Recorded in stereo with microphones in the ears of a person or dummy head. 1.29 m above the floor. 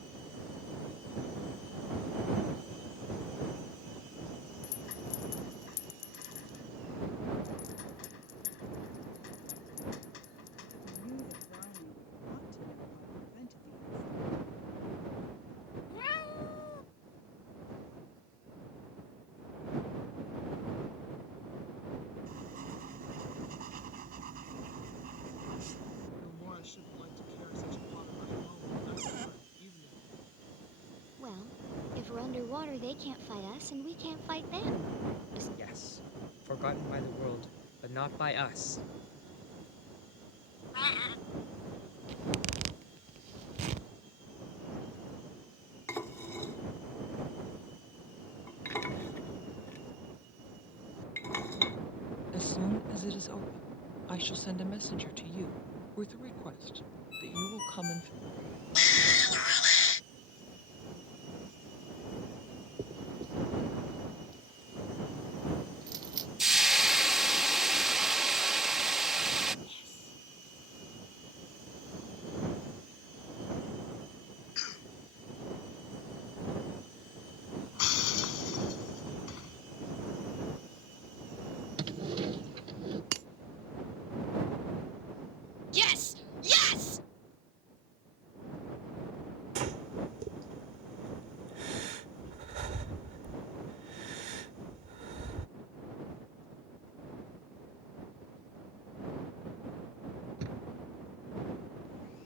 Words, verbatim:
If we're underwater, they can't fight us, and we can't fight them. Yes, forgotten by the world, but not by us. As soon as it is open, I shall send a messenger to you with a request that you will come and... Yes! Yes!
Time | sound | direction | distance
4.6 | a rattle | 70° left (ahead or behind) | ?
10.8 | a woman speaking | 50° left (ahead or behind) | ?
15.9 | a cat meowing | 25° left (ahead or behind) | ?
22.3 | writing | 45° right (ahead or behind) | ?
26.2 | a woman speaking | 30° left (ahead or behind) | ?
29.0 | a cupboard door | 50° right (ahead or behind) | ?
31.2 | a woman speaking | 10° right (ahead or behind) | ?
35.6 | a man speaking | 55° left (ahead or behind) | ?
40.7 | a cat meowing | 25° left (ahead or behind) | ?
42.1 | a zipper | 35° right (ahead or behind) | ?
45.9 | dishes clattering | 15° left (ahead or behind) | ?
52.3 | a woman speaking | 5° left (ahead or behind) | ?
57.1 | a ringtone | 85° left | ?
58.8 | a shout | 65° left (ahead or behind) | ?
62.8 | a dropped coin | 20° right (ahead or behind) | ?
66.4 | frying | centre (ahead or behind) | ?
69.7 | whispering | 30° left (ahead or behind) | ?
74.5 | a cough | 75° left (ahead or behind) | ?
77.7 | breaking glass | 75° left (ahead or behind) | ?
81.8 | a sliding door | 25° right (ahead or behind) | ?
83.1 | breaking glass | 50° right (ahead or behind) | ?
85.7 | a shout | 70° right (ahead or behind) | ?
89.5 | breathing | 35° right (ahead or behind) | ?
100.4 | a thud | 70° right (ahead or behind) | ?